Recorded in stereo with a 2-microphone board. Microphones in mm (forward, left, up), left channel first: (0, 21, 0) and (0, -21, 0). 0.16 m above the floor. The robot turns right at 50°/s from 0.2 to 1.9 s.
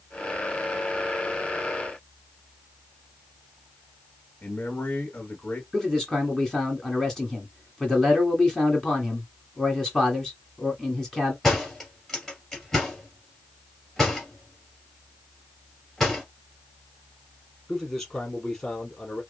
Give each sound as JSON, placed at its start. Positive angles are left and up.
{"t": 4.4, "sound": "a man speaking", "side_deg": 30, "distance_m": 1.2}
{"t": 5.7, "sound": "a man speaking", "side_deg": 10, "distance_m": 1.7}
{"t": 11.4, "sound": "a door slam", "side_deg": 10, "distance_m": 2.0}
{"t": 17.7, "sound": "a man speaking", "side_deg": 15, "distance_m": 3.5}